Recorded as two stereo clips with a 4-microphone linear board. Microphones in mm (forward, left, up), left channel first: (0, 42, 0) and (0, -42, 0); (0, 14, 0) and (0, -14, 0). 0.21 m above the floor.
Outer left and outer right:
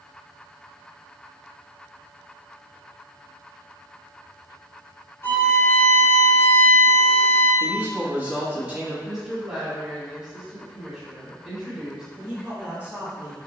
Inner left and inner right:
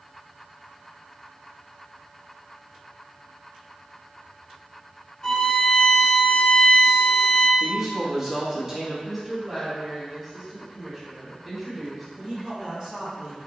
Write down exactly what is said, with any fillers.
A useful result obtainable. Mister Vladimir, the Assistant Commissioner, introduced. He called out softly.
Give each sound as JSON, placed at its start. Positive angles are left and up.
{"t": 5.2, "sound": "a violin", "side_deg": 25, "distance_m": 0.9}
{"t": 7.6, "sound": "a man speaking", "side_deg": -20, "distance_m": 1.1}
{"t": 9.0, "sound": "a woman speaking", "side_deg": -10, "distance_m": 1.2}
{"t": 12.2, "sound": "a man speaking", "side_deg": -20, "distance_m": 2.0}